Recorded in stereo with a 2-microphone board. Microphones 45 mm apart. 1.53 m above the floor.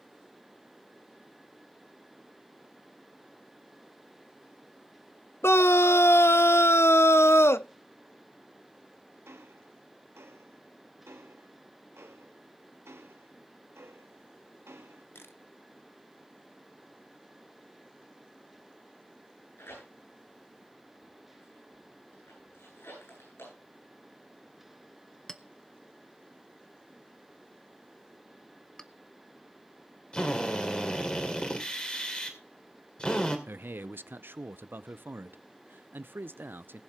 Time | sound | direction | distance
5.4 | a scream | 65° left (ahead or behind) | 0.5 m
9.2 | ticking | 65° right (ahead or behind) | 0.9 m
15.2 | a camera shutter | 55° left (ahead or behind) | 0.8 m
19.6 | tearing paper | 60° left (ahead or behind) | 9.5 m
25.3 | a clink | 15° left (ahead or behind) | 0.7 m
30.1 | a drill | 20° left (ahead or behind) | 2.5 m
33.5 | a man speaking | 50° right (ahead or behind) | 0.6 m